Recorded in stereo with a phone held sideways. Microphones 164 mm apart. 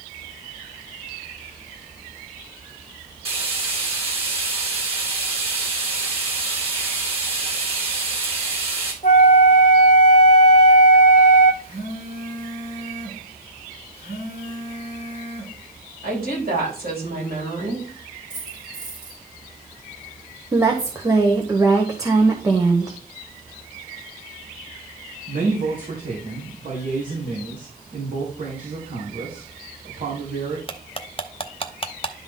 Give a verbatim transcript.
I did that, says my memory. Let's play Ragtime Band. Many votes were taken by yeas and nays in both branches of Congress upon the very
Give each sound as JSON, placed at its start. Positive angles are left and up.
{"t": 3.2, "sound": "frying", "side_deg": -40, "distance_m": 3.5}
{"t": 9.0, "sound": "a flute", "side_deg": 50, "distance_m": 0.9}
{"t": 11.6, "sound": "a phone buzzing", "side_deg": -75, "distance_m": 6.0}
{"t": 16.0, "sound": "a woman speaking", "side_deg": -70, "distance_m": 6.0}
{"t": 18.3, "sound": "a dropped coin", "side_deg": -55, "distance_m": 5.5}
{"t": 20.5, "sound": "a woman speaking", "side_deg": -20, "distance_m": 1.0}
{"t": 25.3, "sound": "a man speaking", "side_deg": -55, "distance_m": 3.0}
{"t": 30.7, "sound": "cutlery clinking", "side_deg": 35, "distance_m": 0.8}